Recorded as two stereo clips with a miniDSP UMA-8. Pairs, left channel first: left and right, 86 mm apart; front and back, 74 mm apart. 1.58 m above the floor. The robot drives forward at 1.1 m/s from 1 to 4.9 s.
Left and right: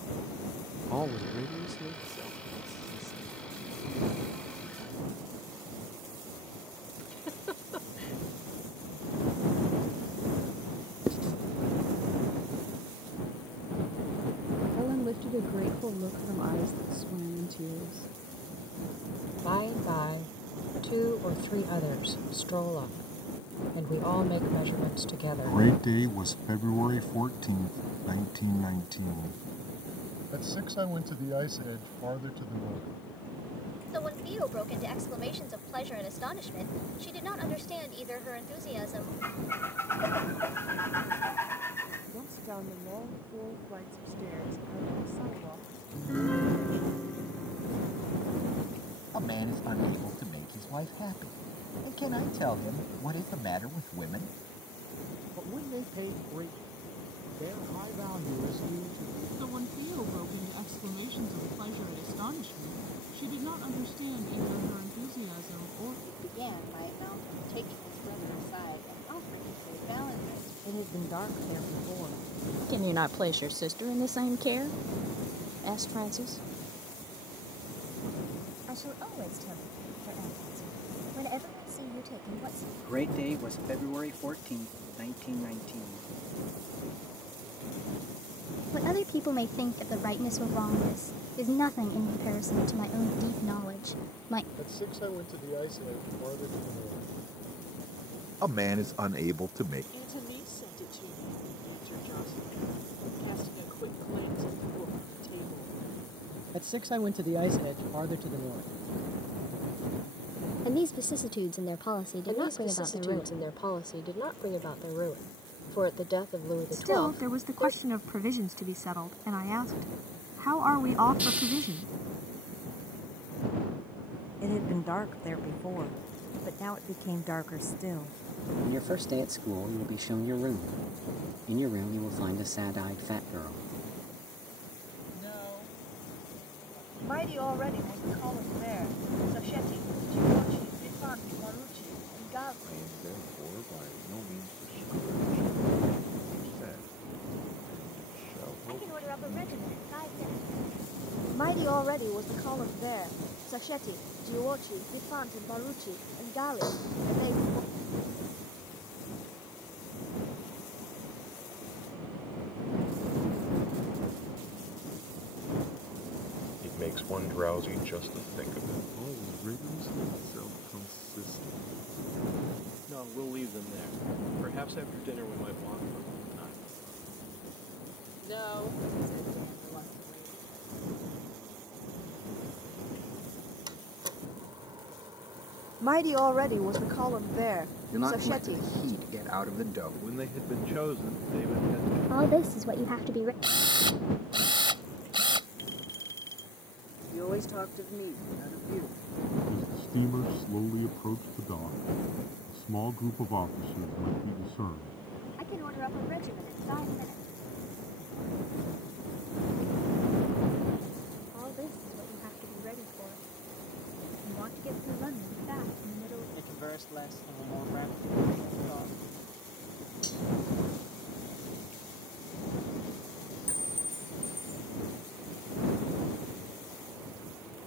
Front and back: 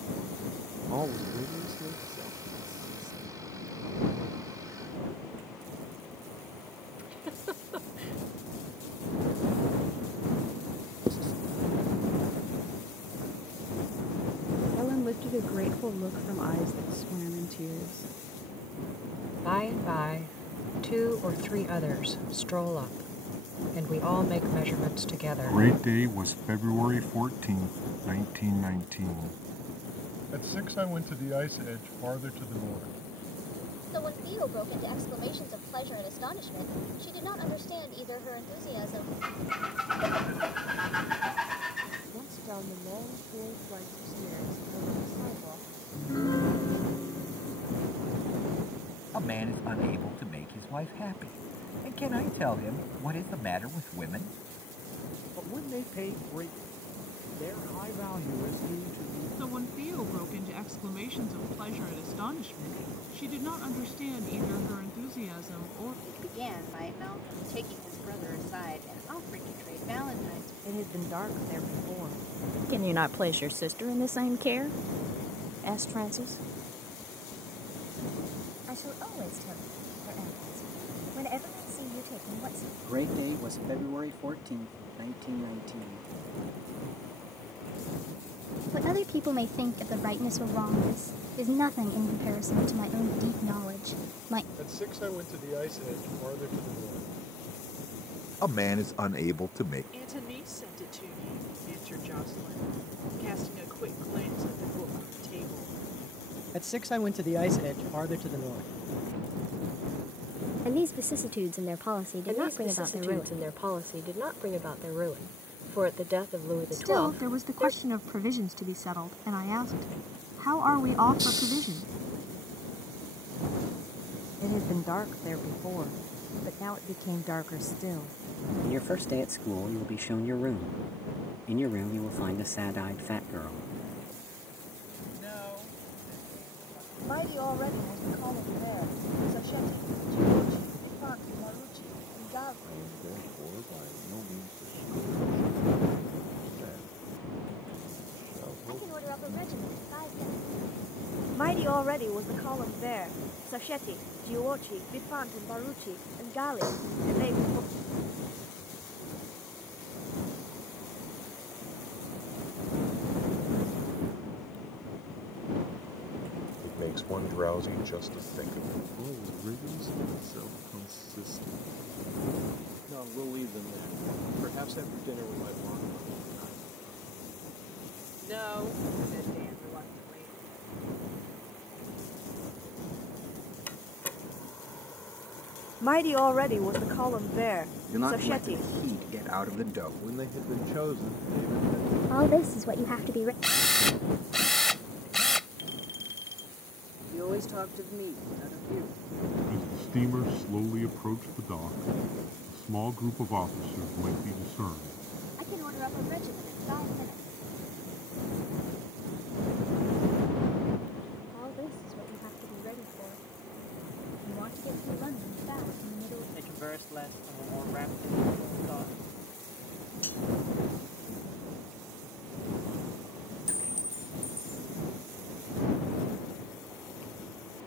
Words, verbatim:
Oh, was it really this Helen lifted a grateful look from eyes that swam in tears. By and by, two or three others stroll up, and we all make measurements together. Great day was February fourteenth, nineteen nineteen. At six, I went to the ice edge farther to the north. So when Theo broke into exclamations of pleasure and astonishment, she did not understand either her enthusiasm. Once down the long, full flights of stairs out on the sidewalk, a man is unable to make his wife happy. And can I tell him what is the matter with women? But when they pay great, their high value is due to the... So when Theo broke into exclamations of pleasure and astonishment, she did not understand either her enthusiasm or... It began by Malcolm taking his brother aside and offering to trade valentines. It had been dark there before. Can you not place your sister in the same care? Asked Francis. I shall always tell you, her aunt answered. Whenever I see you taking what's... Great day was February fourteenth, nineteen nineteen. What other people may think of the rightness or wrongness is nothing in comparison to my own deep knowledge. My... At six, I went to the ice edge farther to the north. A man is unable to make... Antony sent it to you, answered Jocelyn, casting a quick glance at the book on the table. At six, I went to the ice edge farther to the north. And these vicissitudes in their policy did not bring about their ruin. in their policy did not bring about their ruin. For at the death of Louis the Twelfth... Still, there was the question of provisions to be settled, and I asked, how are we off for provisions? It had been dark there before, but now it became darker still. On your first day at school, you will be shown your room. In your room, you will find a sad-eyed fat girl. No. Mighty already was the column there. Sashemi, Shibochi, Nisanti, Maruchi, and Gavri. And therefore, by no means the scourge. I can order up a regiment in five minutes. Mighty already was the column there. Sasheti, Giuochi, Bifant, and Baruchi, and Gali, and they were... It makes one drowsy just to think of it. Oh, riddance and self-consistent. No, we'll leave them there. Perhaps after dinner we might walk them. No, said Dan reluctantly. Mighty already was the column there. Do not let the heat get out of the dough. When they had been chosen, David had to... All this is what you have to be... You always talked of me, not of you. As the steamer slowly approached the dock, a small group of officers might be discerned. I can order up a regiment in five minutes. All this is what you have to be ready for. You want to get through London fast in the middle. They converse less and were more rapid than thought.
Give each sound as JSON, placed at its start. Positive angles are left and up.
{"t": 0.9, "sound": "a man speaking", "azimuth_deg": -175}
{"t": 7.0, "sound": "a giggle", "azimuth_deg": 145}
{"t": 11.1, "sound": "writing", "azimuth_deg": -170}
{"t": 14.8, "sound": "a woman speaking", "azimuth_deg": -75}
{"t": 19.4, "sound": "a woman speaking", "azimuth_deg": 80}
{"t": 25.4, "sound": "a man speaking", "azimuth_deg": 115}
{"t": 30.3, "sound": "a man speaking", "azimuth_deg": -115}
{"t": 33.9, "sound": "a woman speaking", "azimuth_deg": 0}
{"t": 39.2, "sound": "a squeak", "azimuth_deg": 100}
{"t": 42.1, "sound": "a woman speaking", "azimuth_deg": -150}
{"t": 45.9, "sound": "a piano", "azimuth_deg": 20}
{"t": 49.1, "sound": "a man speaking", "azimuth_deg": 65}
{"t": 55.4, "sound": "a man speaking", "azimuth_deg": -55}
{"t": 59.4, "sound": "a woman speaking", "azimuth_deg": -105}
{"t": 66.0, "sound": "a woman speaking", "azimuth_deg": 80}
{"t": 70.7, "sound": "a woman speaking", "azimuth_deg": 125}
{"t": 72.7, "sound": "a woman speaking", "azimuth_deg": -125}
{"t": 78.7, "sound": "a woman speaking", "azimuth_deg": -130}
{"t": 82.8, "sound": "a man speaking", "azimuth_deg": 165}
{"t": 88.7, "sound": "a woman speaking", "azimuth_deg": 140}
{"t": 94.6, "sound": "a man speaking", "azimuth_deg": 100}
{"t": 98.4, "sound": "a man speaking", "azimuth_deg": -45}
{"t": 99.9, "sound": "a woman speaking", "azimuth_deg": 95}
{"t": 106.5, "sound": "a man speaking", "azimuth_deg": -85}
{"t": 110.7, "sound": "a woman speaking", "azimuth_deg": 115}
{"t": 112.3, "sound": "a woman speaking", "azimuth_deg": 115}
{"t": 116.7, "sound": "a woman speaking", "azimuth_deg": -140}
{"t": 121.2, "sound": "a hiss", "azimuth_deg": -160}
{"t": 124.4, "sound": "a woman speaking", "azimuth_deg": 35}
{"t": 128.6, "sound": "a man speaking", "azimuth_deg": -55}
{"t": 135.1, "sound": "a woman speaking", "azimuth_deg": 65}
{"t": 137.0, "sound": "a woman speaking", "azimuth_deg": 15}
{"t": 142.6, "sound": "a man speaking", "azimuth_deg": 175}
{"t": 148.7, "sound": "a woman speaking", "azimuth_deg": 25}
{"t": 151.3, "sound": "a woman speaking", "azimuth_deg": 60}
{"t": 156.6, "sound": "a snare drum", "azimuth_deg": 130}
{"t": 166.6, "sound": "a man speaking", "azimuth_deg": 20}
{"t": 169.0, "sound": "a man speaking", "azimuth_deg": 165}
{"t": 172.9, "sound": "a man speaking", "azimuth_deg": -160}
{"t": 178.2, "sound": "a woman speaking", "azimuth_deg": 110}
{"t": 183.7, "sound": "a door slam", "azimuth_deg": -65}
{"t": 185.8, "sound": "a woman speaking", "azimuth_deg": -55}
{"t": 187.9, "sound": "a man speaking", "azimuth_deg": -130}
{"t": 190.0, "sound": "a man speaking", "azimuth_deg": -160}
{"t": 192.1, "sound": "a woman speaking", "azimuth_deg": -50}
{"t": 193.4, "sound": "a drill", "azimuth_deg": -85}
{"t": 195.6, "sound": "a clink", "azimuth_deg": 140}
{"t": 197.1, "sound": "a woman speaking", "azimuth_deg": 140}
{"t": 199.5, "sound": "a man speaking", "azimuth_deg": 95}
{"t": 205.4, "sound": "a woman speaking", "azimuth_deg": 145}
{"t": 211.3, "sound": "a woman speaking", "azimuth_deg": -25}
{"t": 216.3, "sound": "a man speaking", "azimuth_deg": 60}
{"t": 220.0, "sound": "cutlery clinking", "azimuth_deg": 60}
{"t": 223.5, "sound": "a clink", "azimuth_deg": 105}